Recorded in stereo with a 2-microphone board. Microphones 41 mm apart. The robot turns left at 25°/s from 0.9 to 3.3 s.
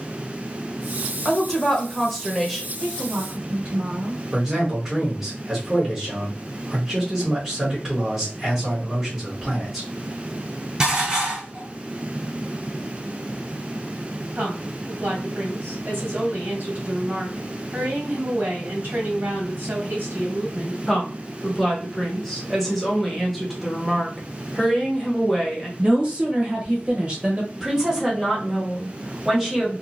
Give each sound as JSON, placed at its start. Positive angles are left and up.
{"t": 1.2, "sound": "a woman speaking", "side_deg": 15, "distance_m": 0.9}
{"t": 2.8, "sound": "a woman speaking", "side_deg": -45, "distance_m": 1.6}
{"t": 4.3, "sound": "a man speaking", "side_deg": -5, "distance_m": 1.4}
{"t": 10.8, "sound": "dishes clattering", "side_deg": -20, "distance_m": 1.6}
{"t": 14.4, "sound": "a woman speaking", "side_deg": -55, "distance_m": 1.9}
{"t": 20.9, "sound": "a woman speaking", "side_deg": 5, "distance_m": 1.2}
{"t": 25.8, "sound": "a woman speaking", "side_deg": -25, "distance_m": 1.0}
{"t": 27.5, "sound": "a woman speaking", "side_deg": -15, "distance_m": 1.6}